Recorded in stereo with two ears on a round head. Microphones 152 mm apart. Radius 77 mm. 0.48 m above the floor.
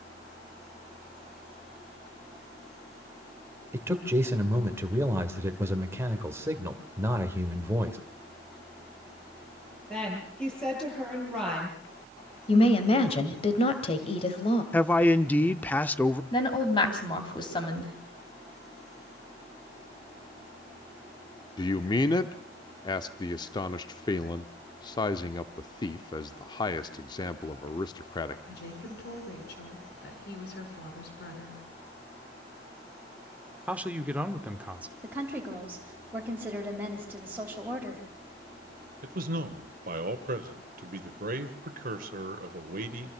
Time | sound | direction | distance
3.7 | a man speaking | 15° right (ahead or behind) | 1.9 m
9.9 | a woman speaking | 5° left (ahead or behind) | 10 m
12.5 | a woman speaking | 35° left (ahead or behind) | 2 m
14.7 | a man speaking | 10° left (ahead or behind) | 0.7 m
16.3 | a woman speaking | 25° left (ahead or behind) | 3 m
21.6 | a man speaking | 25° left (ahead or behind) | 0.7 m
28.4 | a woman speaking | 65° left (ahead or behind) | 6 m
33.7 | a man speaking | 10° right (ahead or behind) | 1.0 m
35.0 | a woman speaking | 15° right (ahead or behind) | 3 m
39.0 | a man speaking | 55° right (ahead or behind) | 2 m